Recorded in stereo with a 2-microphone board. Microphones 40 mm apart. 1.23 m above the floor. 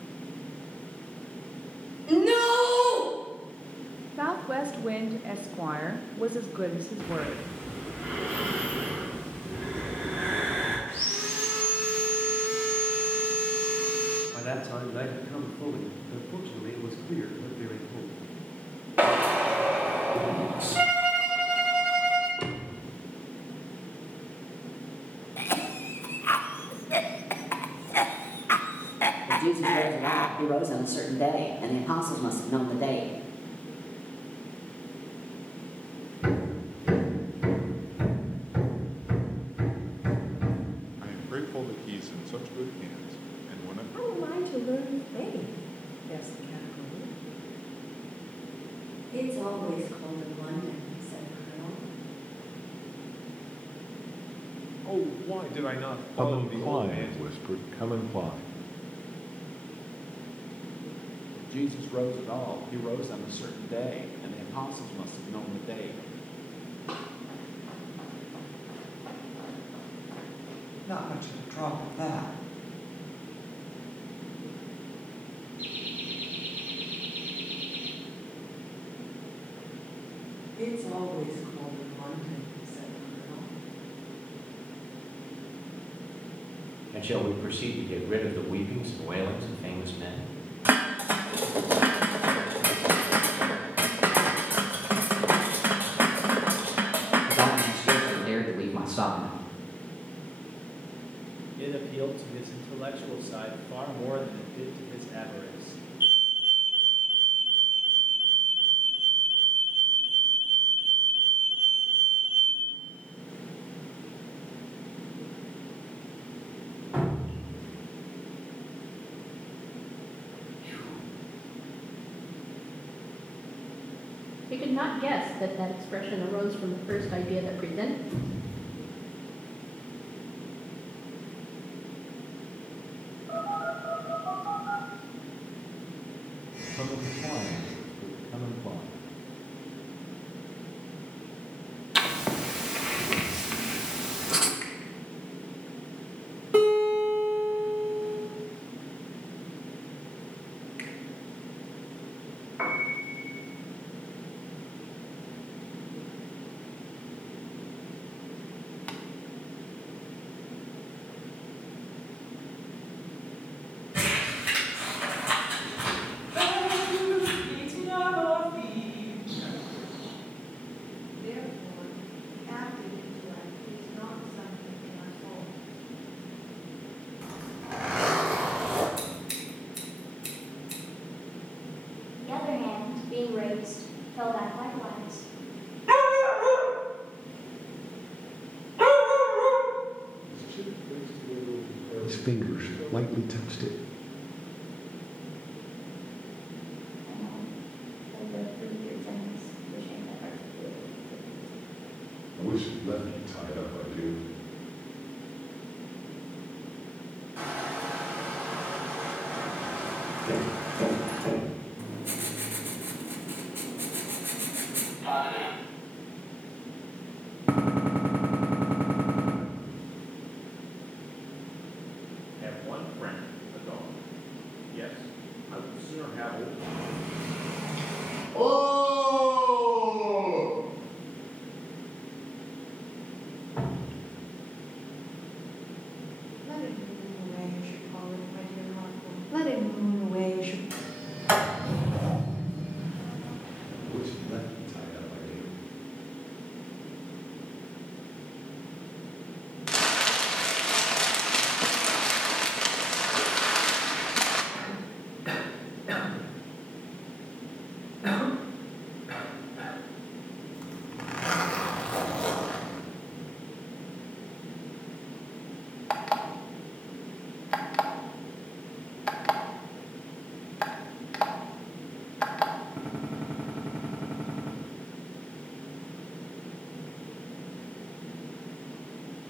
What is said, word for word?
No! Southwest Wind, Esquire, was as good as his word. By that time, night had come fully, and fortunately it was clear but very cold. Jesus rose it out. He rose on a certain day, and the apostles must have known the date. I am grateful that he is in such good hands, and when I... How am I to learn faith? Asked the Catholic. It's always cold in London, said the Colonel. Oh, why did I not follow the old man? Whispered, come and fly. Jesus rose at all. He rose on a certain day, and the apostles must have known the date. Not much of a trouble with that. It's always cold in London, said the Colonel. And shall we proceed to get rid of the weepings and wailings of famous men? It appealed to his intellectual side far more than it did to his avarice. We could not guess that that expression arose from the first idea that presented it. Fell back likewise. His fingers lightly touched it. I wish it left you tied up, I do.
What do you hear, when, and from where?
2.1 s a shout: 20° right (ahead or behind), 1.9 m
4.2 s a woman speaking: 30° right (ahead or behind), 0.6 m
7.0 s breathing: 80° right, 2.5 m
10.9 s sawing: 85° right, 3.5 m
14.3 s a man speaking: 35° left (ahead or behind), 0.9 m
19.0 s a drill: 50° right (ahead or behind), 1.3 m
20.8 s a violin: 35° right (ahead or behind), 1.2 m
22.4 s a door slam: 20° left (ahead or behind), 0.6 m
25.4 s a cough: 70° left (ahead or behind), 0.5 m
29.3 s a woman speaking: 65° left (ahead or behind), 1.1 m
36.2 s hammering: 35° right (ahead or behind), 3 m
41.0 s a man speaking: 20° right (ahead or behind), 0.5 m
43.9 s a woman speaking: 55° left (ahead or behind), 0.7 m
49.1 s a woman speaking: 80° right, 2 m
54.9 s a man speaking: 30° left (ahead or behind), 0.6 m
56.2 s a man speaking: 30° right (ahead or behind), 0.6 m
61.4 s a woman speaking: 40° left (ahead or behind), 0.7 m
66.9 s running footsteps: 65° right (ahead or behind), 3.5 m; by 70.6 s 55° right (ahead or behind), 2.0 m
70.9 s a woman speaking: 80° left, 1.3 m
75.6 s laughter: 45° right (ahead or behind), 1.3 m
80.6 s a woman speaking: 80° right, 3.5 m
86.9 s a man speaking: 60° right (ahead or behind), 1.2 m
90.7 s dishes clattering: 55° right (ahead or behind), 0.5 m
97.3 s a man speaking: 25° right (ahead or behind), 0.9 m
101.6 s a man speaking: 40° right (ahead or behind), 0.9 m
106.0 s a fire alarm: 60° right (ahead or behind), 1.9 m
116.9 s dripping: 35° right (ahead or behind), 1.6 m
120.6 s whispering: 35° right (ahead or behind), 2.5 m
124.5 s a woman speaking: 25° right (ahead or behind), 0.9 m
126.9 s a thud: 10° right (ahead or behind), 1.2 m
133.3 s a phone buzzing: 40° right (ahead or behind), 4 m
136.7 s a man speaking: 15° left (ahead or behind), 0.6 m
141.9 s writing: 10° right (ahead or behind), 0.7 m
144.6 s a finger snap: 65° left (ahead or behind), 1.0 m
146.5 s a guitar: 45° right (ahead or behind), 1.8 m
150.8 s a finger snap: 50° left (ahead or behind), 1.1 m
152.6 s a piano: 45° right (ahead or behind), 1.3 m
158.9 s tapping: 35° left (ahead or behind), 0.6 m
163.9 s crumpling: 55° right (ahead or behind), 3.5 m
166.3 s dripping: 15° right (ahead or behind), 1.5 m
169.3 s a bird: 25° right (ahead or behind), 3.5 m
171.2 s a woman speaking: 75° right (ahead or behind), 3.5 m
177.2 s a zipper: 45° right (ahead or behind), 2.5 m
179.0 s scissors: 15° right (ahead or behind), 2 m
182.2 s a woman speaking: 15° right (ahead or behind), 1.6 m
185.9 s a dog barking: 70° right (ahead or behind), 3 m
190.3 s a man speaking: 70° right (ahead or behind), 1.7 m
192.0 s a man speaking: 25° left (ahead or behind), 0.5 m
197.1 s a woman speaking: 80° right, 3 m
202.4 s a man speaking: 30° right (ahead or behind), 3 m
207.4 s crushing: 65° right (ahead or behind), 1.2 m
210.3 s hammering: 65° right (ahead or behind), 3 m
211.8 s writing: 65° right (ahead or behind), 0.7 m
215.0 s a man speaking: 25° right (ahead or behind), 3 m
217.5 s a gunshot: 55° right (ahead or behind), 0.8 m
222.4 s a man speaking: 50° right (ahead or behind), 0.8 m
226.6 s boiling: 75° right (ahead or behind), 1.4 m
228.3 s a shout: 85° right, 2.5 m
233.6 s dripping: 35° left (ahead or behind), 0.6 m
236.4 s a woman speaking: 75° right (ahead or behind), 2.5 m
239.3 s a woman speaking: 30° left (ahead or behind), 1.1 m
240.7 s a sliding door: 65° right (ahead or behind), 2.5 m
243.8 s a man speaking: 75° right (ahead or behind), 3.5 m
249.7 s crumpling: 15° left (ahead or behind), 0.7 m
254.5 s a cough: centre (ahead or behind), 1.4 m
260.6 s a zipper: 25° left (ahead or behind), 0.8 m
265.9 s an alarm clock: 25° left (ahead or behind), 0.6 m
272.8 s a gunshot: 50° right (ahead or behind), 0.8 m